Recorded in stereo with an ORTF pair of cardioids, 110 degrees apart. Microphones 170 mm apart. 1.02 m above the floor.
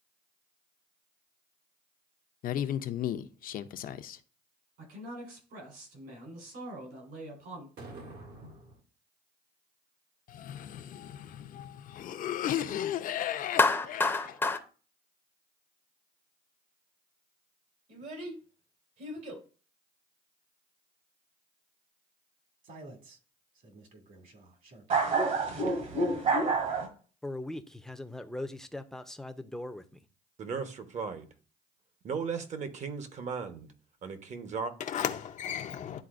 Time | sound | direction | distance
2.4 | a man speaking | 60° left | 0.7 m
4.8 | a man speaking | 70° right | 4.5 m
7.8 | an explosion | 70° right | 2.0 m
10.3 | a cough | 55° left | 0.7 m
13.6 | a clap | 10° left | 0.7 m
17.9 | a child speaking | 70° right | 3 m
22.6 | a man speaking | 55° right | 2.5 m
24.9 | a dog barking | 55° right | 2 m
27.2 | a man speaking | straight ahead | 0.6 m
30.4 | a man speaking | 45° right | 1.1 m
34.8 | a sliding door | 50° left | 0.6 m